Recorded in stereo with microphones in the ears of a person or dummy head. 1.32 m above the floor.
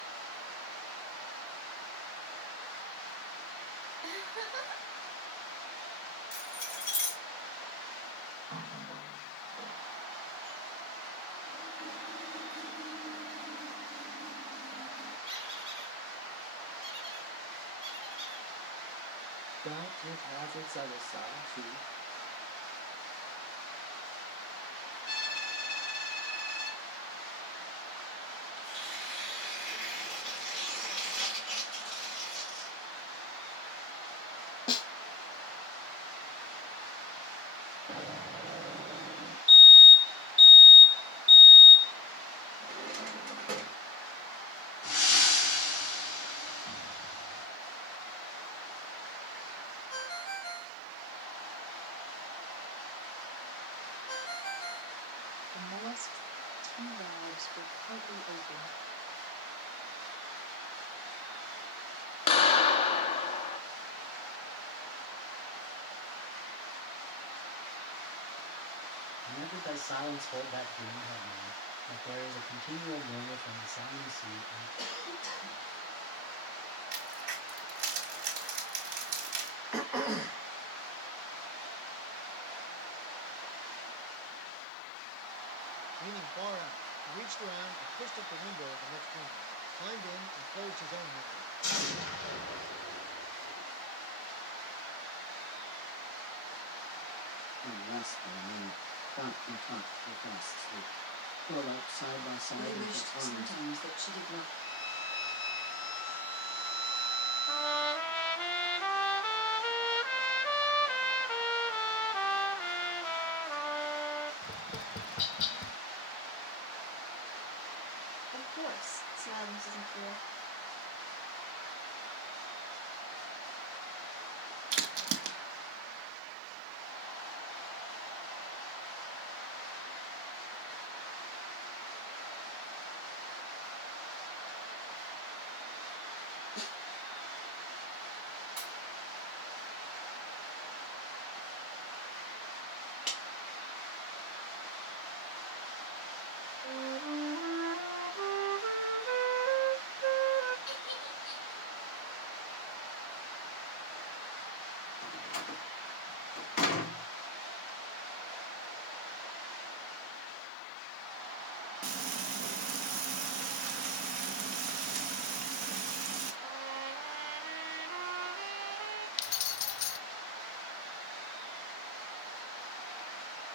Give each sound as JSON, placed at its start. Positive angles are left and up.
{"t": 4.0, "sound": "a giggle", "side_deg": -55, "distance_m": 2.0}
{"t": 6.3, "sound": "keys jangling", "side_deg": 50, "distance_m": 3.5}
{"t": 8.5, "sound": "a running tap", "side_deg": -25, "distance_m": 1.9}
{"t": 15.3, "sound": "a squeak", "side_deg": -25, "distance_m": 1.3}
{"t": 19.6, "sound": "a man speaking", "side_deg": -40, "distance_m": 1.6}
{"t": 25.1, "sound": "a violin", "side_deg": 35, "distance_m": 1.5}
{"t": 28.6, "sound": "tearing paper", "side_deg": 5, "distance_m": 3.0}
{"t": 34.7, "sound": "a snare drum", "side_deg": 20, "distance_m": 0.6}
{"t": 37.9, "sound": "an explosion", "side_deg": -30, "distance_m": 0.8}
{"t": 39.5, "sound": "a fire alarm", "side_deg": -45, "distance_m": 2.0}
{"t": 42.6, "sound": "a drawer", "side_deg": -35, "distance_m": 1.9}
{"t": 44.8, "sound": "breathing", "side_deg": 75, "distance_m": 3.0}
{"t": 49.9, "sound": "a ringtone", "side_deg": 30, "distance_m": 4.0}
{"t": 55.5, "sound": "a woman speaking", "side_deg": -75, "distance_m": 1.1}
{"t": 62.3, "sound": "a clap", "side_deg": 40, "distance_m": 0.6}
{"t": 69.2, "sound": "a man speaking", "side_deg": 30, "distance_m": 4.0}
{"t": 74.8, "sound": "a cough", "side_deg": 35, "distance_m": 4.0}
{"t": 76.9, "sound": "a crack", "side_deg": -50, "distance_m": 1.9}
{"t": 79.7, "sound": "throat clearing", "side_deg": -10, "distance_m": 1.1}
{"t": 86.0, "sound": "a man speaking", "side_deg": -45, "distance_m": 0.7}
{"t": 91.6, "sound": "an explosion", "side_deg": 65, "distance_m": 3.0}
{"t": 97.6, "sound": "a man speaking", "side_deg": 45, "distance_m": 2.0}
{"t": 102.6, "sound": "a woman speaking", "side_deg": 45, "distance_m": 3.0}
{"t": 104.5, "sound": "a violin", "side_deg": 75, "distance_m": 1.5}
{"t": 107.5, "sound": "a trumpet", "side_deg": 5, "distance_m": 0.5}
{"t": 114.4, "sound": "tapping", "side_deg": 35, "distance_m": 0.6}
{"t": 118.3, "sound": "a woman speaking", "side_deg": 30, "distance_m": 3.0}
{"t": 124.7, "sound": "a crack", "side_deg": -65, "distance_m": 1.0}
{"t": 136.6, "sound": "a snare drum", "side_deg": 80, "distance_m": 3.0}
{"t": 138.6, "sound": "a pop", "side_deg": -40, "distance_m": 2.5}
{"t": 143.1, "sound": "a clap", "side_deg": 0, "distance_m": 1.9}
{"t": 146.6, "sound": "a flute", "side_deg": -80, "distance_m": 0.6}
{"t": 150.7, "sound": "a giggle", "side_deg": 80, "distance_m": 2.5}
{"t": 155.0, "sound": "a door slam", "side_deg": 50, "distance_m": 1.6}
{"t": 161.8, "sound": "frying", "side_deg": -40, "distance_m": 0.9}
{"t": 166.4, "sound": "a trumpet", "side_deg": -60, "distance_m": 0.8}
{"t": 169.2, "sound": "keys jangling", "side_deg": 60, "distance_m": 0.5}